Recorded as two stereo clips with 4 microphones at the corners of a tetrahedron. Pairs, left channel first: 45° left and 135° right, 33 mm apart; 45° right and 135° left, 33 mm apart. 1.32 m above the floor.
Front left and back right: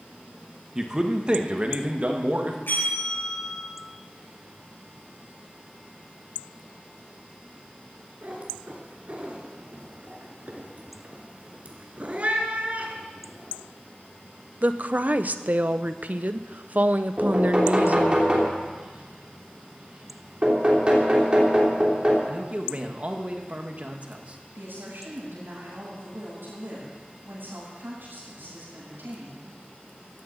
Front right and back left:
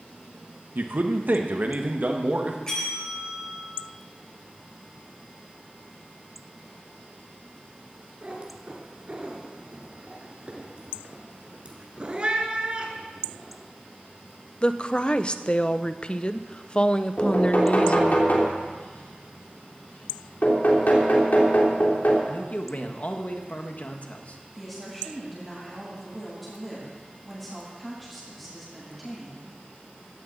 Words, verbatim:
You couldn't think of anything done more. The Christ, they all repeated, falling upon their knees. And you ran all the way to Farmer John's house. The assertion and denial of the will to live when self-consciousness has been attained.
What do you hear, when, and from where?
0.8 s a man speaking: 150° left, 1.4 m; by 2.6 s straight behind, 1.9 m
2.7 s a bell: 25° left, 8 m
8.2 s a cat meowing: 175° right, 2.5 m
14.6 s a woman speaking: 100° right, 0.7 m
17.2 s knocking: 80° right, 3 m
22.2 s a man speaking: 85° right, 1.5 m
24.6 s a woman speaking: 135° right, 9 m